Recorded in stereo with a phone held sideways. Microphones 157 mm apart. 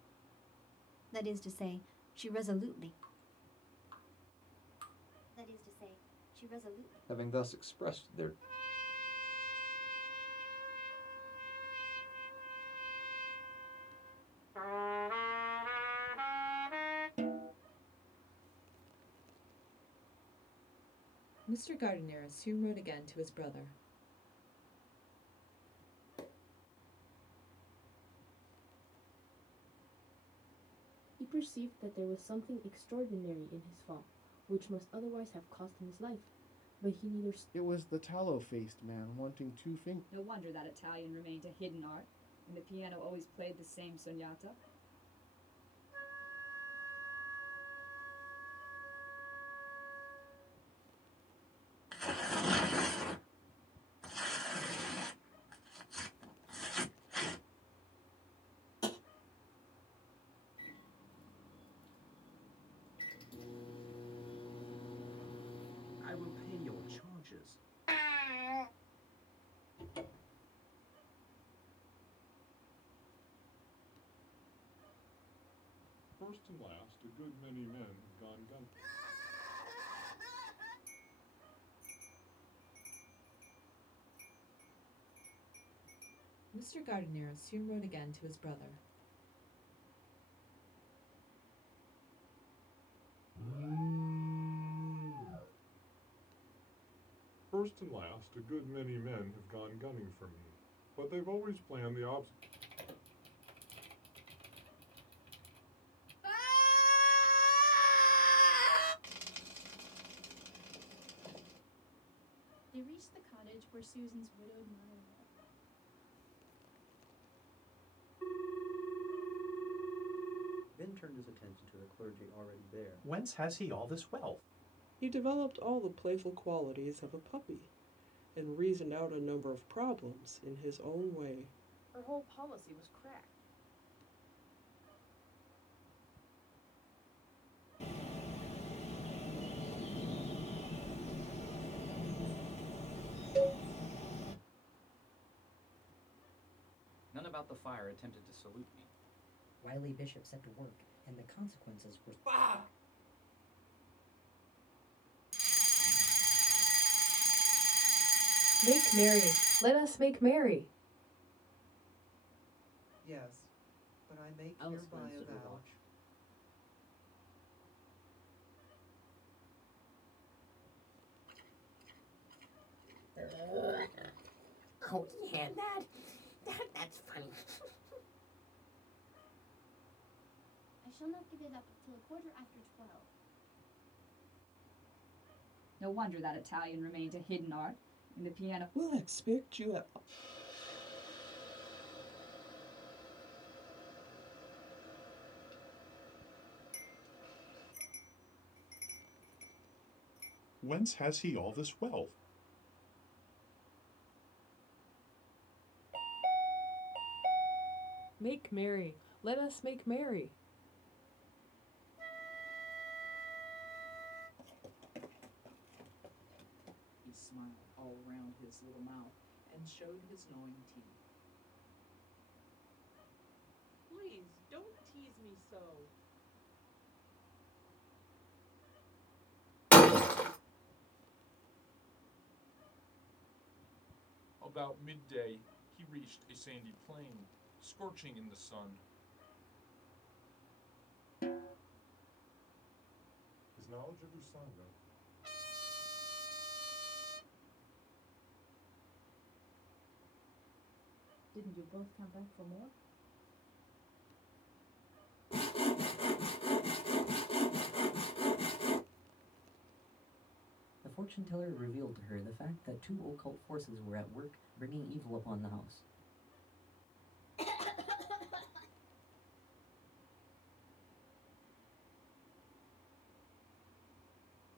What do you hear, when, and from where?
1.1 s a woman speaking: centre (ahead or behind), 0.9 m
3.0 s dripping: 30° right (ahead or behind), 1.0 m
5.3 s a woman speaking: 5° left (ahead or behind), 2 m
7.1 s a man speaking: 35° left (ahead or behind), 0.8 m
8.4 s a trumpet: 55° right (ahead or behind), 0.8 m
14.6 s a trumpet: 10° right (ahead or behind), 1.2 m
17.2 s a snare drum: 50° right (ahead or behind), 0.5 m
21.5 s a woman speaking: 80° left, 0.8 m
26.2 s a pop: 25° left (ahead or behind), 0.6 m
31.2 s a woman speaking: 25° right (ahead or behind), 1.4 m
37.5 s a man speaking: 55° left (ahead or behind), 0.6 m
40.1 s a woman speaking: 45° right (ahead or behind), 1.4 m
45.9 s a flute: 15° right (ahead or behind), 2.5 m
51.9 s tearing paper: centre (ahead or behind), 0.9 m
58.8 s tapping: 25° left (ahead or behind), 1.1 m
60.6 s a microwave: 35° left (ahead or behind), 0.6 m
66.0 s a man speaking: 15° left (ahead or behind), 2 m
67.9 s a baby crying: 25° left (ahead or behind), 1.0 m
69.8 s a cupboard door: 25° left (ahead or behind), 0.8 m
76.2 s a man speaking: 35° left (ahead or behind), 0.8 m
78.8 s crying: 15° right (ahead or behind), 1.2 m
80.9 s a bell: 30° right (ahead or behind), 2 m
86.5 s a woman speaking: 65° left (ahead or behind), 1.2 m
93.3 s an alarm: 10° right (ahead or behind), 2 m
97.5 s a man speaking: 15° right (ahead or behind), 1.1 m
102.4 s typing on a keyboard: 40° right (ahead or behind), 1.0 m
106.2 s a shout: 65° left (ahead or behind), 1.0 m
109.0 s frying: 15° right (ahead or behind), 2 m
112.7 s a woman speaking: centre (ahead or behind), 2.5 m
118.2 s a ringtone: 10° left (ahead or behind), 0.9 m
120.7 s a man speaking: 15° left (ahead or behind), 1.1 m
123.0 s a man speaking: centre (ahead or behind), 1.0 m
125.0 s a woman speaking: 45° right (ahead or behind), 0.6 m
131.9 s a woman speaking: 10° left (ahead or behind), 1.3 m
137.8 s a bird: 45° left (ahead or behind), 0.9 m
143.3 s a cowbell: centre (ahead or behind), 2 m
147.1 s a man speaking: 5° left (ahead or behind), 1.2 m
149.6 s a man speaking: 70° left (ahead or behind), 1.3 m
152.3 s a shout: 50° right (ahead or behind), 0.7 m
155.3 s a fire alarm: centre (ahead or behind), 1.0 m
158.6 s a woman speaking: 25° right (ahead or behind), 2 m
163.0 s a woman speaking: 15° right (ahead or behind), 1.9 m
164.6 s a man speaking: 25° left (ahead or behind), 0.8 m
171.3 s chewing: 70° right (ahead or behind), 0.5 m
174.8 s laughter: 20° left (ahead or behind), 0.9 m
180.8 s a woman speaking: centre (ahead or behind), 1.7 m
185.8 s a woman speaking: 30° right (ahead or behind), 2 m
188.8 s a woman speaking: 45° right (ahead or behind), 0.6 m
190.1 s a hiss: 30° left (ahead or behind), 1.5 m
196.7 s a bell: 45° left (ahead or behind), 0.6 m
200.6 s a man speaking: 55° left (ahead or behind), 0.7 m
205.9 s a chime: 55° right (ahead or behind), 0.7 m
208.2 s a woman speaking: 35° left (ahead or behind), 0.6 m
212.0 s a flute: centre (ahead or behind), 1.2 m
214.4 s footsteps: 20° right (ahead or behind), 1.9 m; by 216.8 s centre (ahead or behind), 1.5 m
217.0 s a woman speaking: 55° left (ahead or behind), 1.4 m
223.9 s a woman speaking: centre (ahead or behind), 1.3 m
229.7 s breaking glass: 10° left (ahead or behind), 0.9 m
234.4 s a man speaking: 5° right (ahead or behind), 1.0 m
241.2 s a snare drum: 70° left (ahead or behind), 0.6 m
243.6 s a man speaking: 20° right (ahead or behind), 2 m
245.2 s a trumpet: 25° right (ahead or behind), 2.5 m
251.3 s a woman speaking: 25° right (ahead or behind), 1.4 m
255.3 s sawing: 35° left (ahead or behind), 0.6 m
260.8 s a man speaking: 15° left (ahead or behind), 2.0 m
267.4 s a cough: 40° left (ahead or behind), 0.8 m